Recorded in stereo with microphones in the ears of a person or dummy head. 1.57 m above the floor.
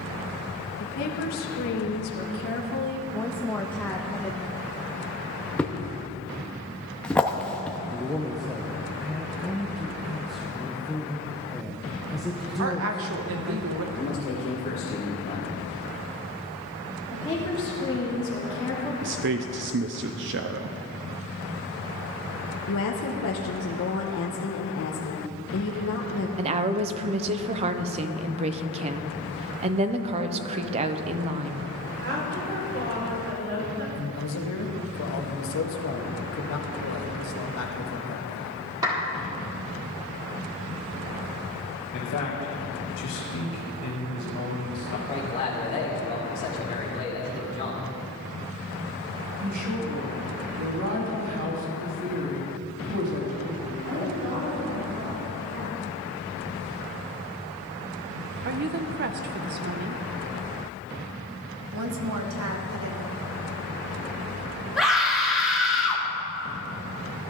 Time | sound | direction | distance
0.8 | a woman speaking | 55° left (ahead or behind) | 1.7 m
3.1 | a woman speaking | 10° left (ahead or behind) | 0.8 m
5.6 | a thud | 10° left (ahead or behind) | 0.9 m
7.9 | a man speaking | 5° right (ahead or behind) | 1.0 m
12.6 | a woman speaking | 75° right (ahead or behind) | 1.2 m
13.9 | a man speaking | 30° left (ahead or behind) | 4.5 m
17.1 | a woman speaking | 15° left (ahead or behind) | 3.5 m
19.0 | a man speaking | 60° right (ahead or behind) | 0.6 m
22.7 | a woman speaking | 70° left (ahead or behind) | 1.1 m
26.4 | a woman speaking | 35° right (ahead or behind) | 0.9 m
32.0 | a woman speaking | 55° right (ahead or behind) | 4.5 m
34.0 | a man speaking | 80° left | 1.9 m
38.8 | a clap | 20° right (ahead or behind) | 3.5 m
41.9 | a man speaking | 65° left (ahead or behind) | 2.5 m
45.1 | a man speaking | 30° left (ahead or behind) | 4 m
49.4 | a woman speaking | 80° right | 3.5 m
53.9 | a woman speaking | 65° right (ahead or behind) | 6 m
58.5 | a woman speaking | 50° right (ahead or behind) | 0.7 m
61.7 | a woman speaking | 80° right | 1.9 m
64.8 | a scream | 5° right (ahead or behind) | 3.5 m